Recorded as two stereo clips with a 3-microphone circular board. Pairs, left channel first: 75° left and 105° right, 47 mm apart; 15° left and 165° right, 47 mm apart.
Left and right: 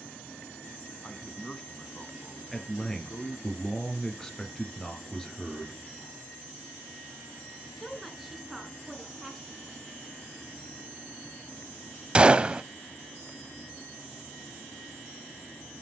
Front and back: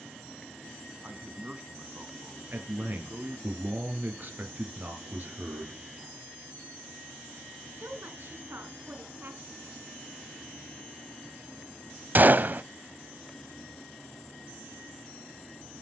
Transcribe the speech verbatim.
I had nursed myself slowly, At length, the until long-expected knock was heard. So much she thought what a taxi.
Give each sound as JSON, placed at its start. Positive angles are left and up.
{"t": 1.0, "sound": "a man speaking", "azimuth_deg": 145, "distance_m": 2.0}
{"t": 2.5, "sound": "a man speaking", "azimuth_deg": 155, "distance_m": 3.5}
{"t": 7.8, "sound": "a woman speaking", "azimuth_deg": 170, "distance_m": 3.5}
{"t": 12.2, "sound": "a gunshot", "azimuth_deg": -160, "distance_m": 0.5}